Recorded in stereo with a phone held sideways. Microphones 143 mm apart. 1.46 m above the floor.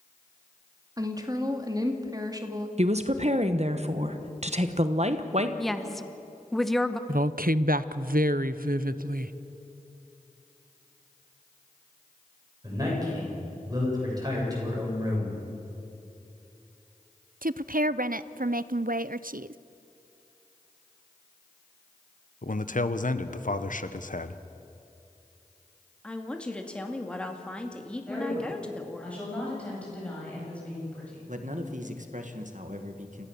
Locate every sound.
1.0 s a woman speaking: 25° right (ahead or behind), 2 m
2.8 s a woman speaking: 50° right (ahead or behind), 1.1 m
5.6 s a woman speaking: centre (ahead or behind), 1.1 m
7.1 s a woman speaking: 85° right, 0.7 m
12.6 s a man speaking: 25° right (ahead or behind), 8 m
17.4 s a woman speaking: 80° right, 0.5 m
22.4 s a man speaking: 65° left (ahead or behind), 1.1 m
26.0 s a woman speaking: 5° left (ahead or behind), 2 m
28.1 s a woman speaking: 10° left (ahead or behind), 9 m
31.3 s a man speaking: 60° right (ahead or behind), 1.8 m